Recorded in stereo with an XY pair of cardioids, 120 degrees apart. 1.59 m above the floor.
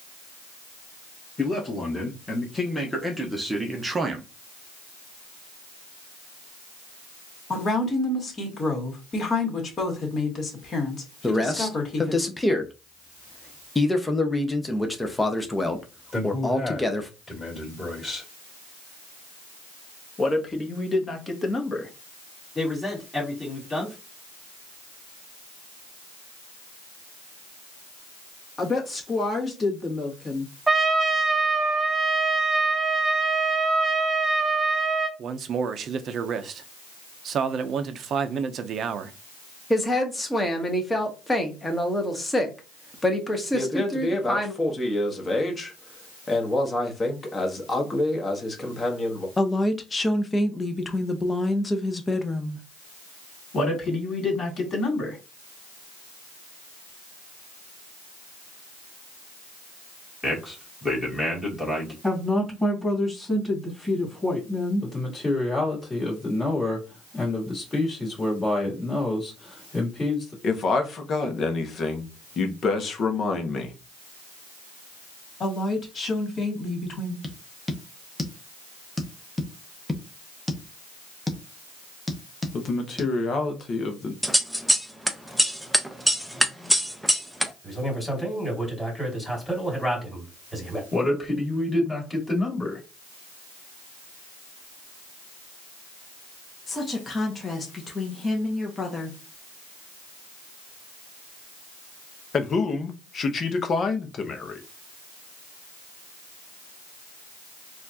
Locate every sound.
1.4 s a man speaking: 25° left, 1.6 m; by 4.2 s 45° right, 0.7 m
7.5 s a woman speaking: 40° left, 1.9 m
11.2 s a man speaking: 15° left, 0.7 m
16.1 s a man speaking: 15° left, 2 m
20.2 s a man speaking: 25° left, 1.1 m
22.6 s a man speaking: 25° left, 2.0 m
28.6 s a woman speaking: 25° left, 1.7 m
30.7 s a trumpet: 10° right, 0.9 m
35.2 s a man speaking: 50° right, 0.6 m
39.7 s a woman speaking: 10° left, 1.2 m
43.5 s a man speaking: 25° left, 1.3 m
49.4 s a woman speaking: 20° left, 0.7 m
53.5 s a man speaking: 45° left, 2.5 m
60.2 s a man speaking: 10° left, 1.7 m
62.0 s a woman speaking: 5° left, 2.5 m
64.8 s a man speaking: 25° left, 2 m
70.4 s a man speaking: 45° left, 1.0 m
75.4 s a woman speaking: 45° left, 2.5 m
77.2 s tapping: 5° left, 0.8 m
82.5 s a man speaking: 40° left, 0.8 m
84.2 s scissors: straight ahead, 0.5 m
87.6 s a man speaking: straight ahead, 2 m
90.9 s a man speaking: 20° left, 2 m
96.7 s a woman speaking: 20° left, 1.0 m
102.3 s a man speaking: 40° left, 0.9 m